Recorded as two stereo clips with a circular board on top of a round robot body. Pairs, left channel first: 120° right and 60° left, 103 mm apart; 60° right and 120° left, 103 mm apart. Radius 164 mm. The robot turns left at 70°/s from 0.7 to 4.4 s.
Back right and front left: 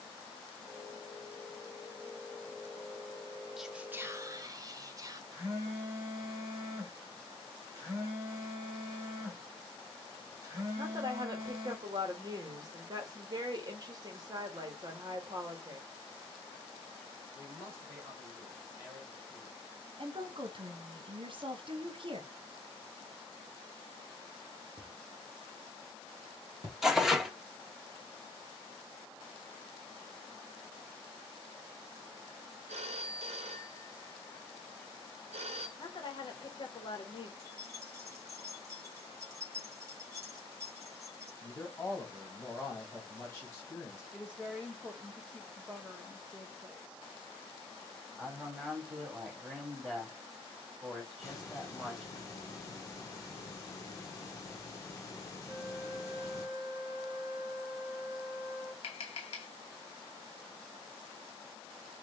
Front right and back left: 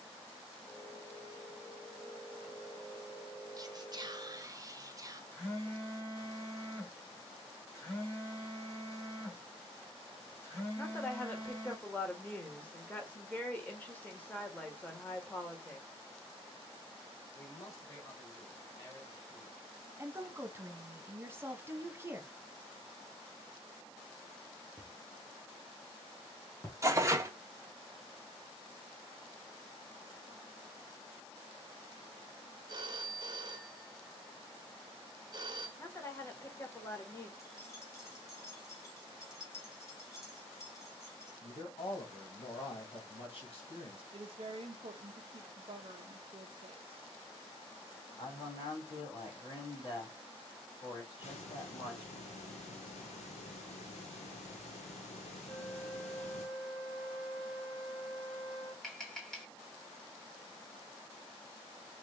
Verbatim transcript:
Not that I haven't picked up a lot of news. We've got some very interesting sidelights on high politics. We must be up in the Arab Sea. And don't go tormenting yourself, do you hear? Not that I haven't picked up a lot of news. Neither Oliver nor I have much experience. It is very important to keep butter in a cool place. I've hung on to it like grim death, for it's just that much.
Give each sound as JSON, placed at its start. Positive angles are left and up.
{"t": 3.6, "sound": "whispering", "azimuth_deg": 145, "distance_m": 1.1}
{"t": 5.3, "sound": "a phone buzzing", "azimuth_deg": 5, "distance_m": 2.0}
{"t": 10.8, "sound": "a woman speaking", "azimuth_deg": 15, "distance_m": 1.5}
{"t": 17.4, "sound": "a man speaking", "azimuth_deg": 0, "distance_m": 3.0}
{"t": 20.0, "sound": "a woman speaking", "azimuth_deg": 55, "distance_m": 1.2}
{"t": 24.8, "sound": "a thud", "azimuth_deg": 25, "distance_m": 1.8}
{"t": 26.8, "sound": "tearing paper", "azimuth_deg": 145, "distance_m": 1.1}
{"t": 32.7, "sound": "a phone ringing", "azimuth_deg": 70, "distance_m": 0.7}
{"t": 35.8, "sound": "a woman speaking", "azimuth_deg": -115, "distance_m": 1.3}
{"t": 37.4, "sound": "keys jangling", "azimuth_deg": 0, "distance_m": 2.5}
{"t": 41.4, "sound": "a man speaking", "azimuth_deg": -55, "distance_m": 1.6}
{"t": 44.1, "sound": "a woman speaking", "azimuth_deg": 140, "distance_m": 0.8}
{"t": 48.2, "sound": "a man speaking", "azimuth_deg": -25, "distance_m": 2.5}
{"t": 51.2, "sound": "a hiss", "azimuth_deg": -60, "distance_m": 0.6}
{"t": 55.5, "sound": "a flute", "azimuth_deg": -10, "distance_m": 3.0}
{"t": 58.8, "sound": "tapping", "azimuth_deg": -145, "distance_m": 0.8}